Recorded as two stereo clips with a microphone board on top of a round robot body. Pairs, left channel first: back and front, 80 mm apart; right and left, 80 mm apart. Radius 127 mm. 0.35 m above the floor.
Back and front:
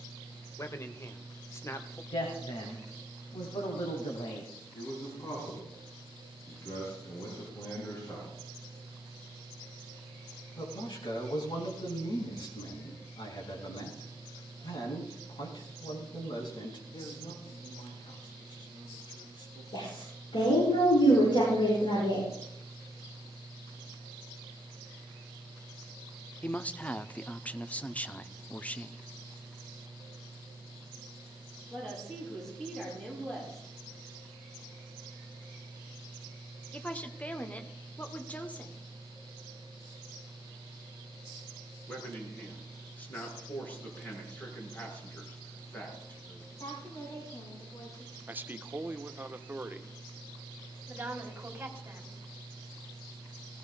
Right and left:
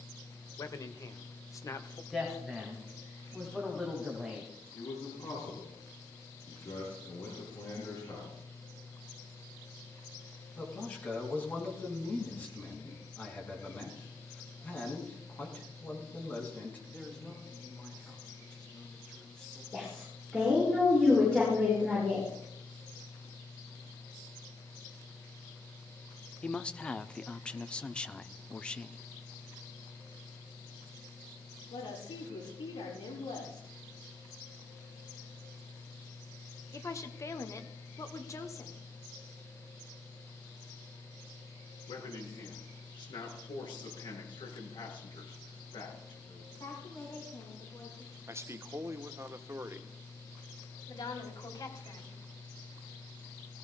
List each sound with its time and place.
0.6 s a man speaking: 130° right, 1.5 m
2.1 s a woman speaking: straight behind, 3 m
4.7 s a man speaking: 135° right, 5.5 m
10.6 s a man speaking: 160° right, 4.5 m
16.9 s a man speaking: 170° right, 5.5 m
19.7 s a woman speaking: 175° right, 9 m
26.4 s a man speaking: 145° right, 0.8 m
31.7 s a woman speaking: 95° right, 10 m
36.7 s a woman speaking: 115° right, 1.5 m
41.9 s a man speaking: 110° right, 5 m
46.6 s a woman speaking: 135° right, 4.5 m
48.3 s a man speaking: 55° left, 1.2 m
50.9 s a woman speaking: 70° right, 3.5 m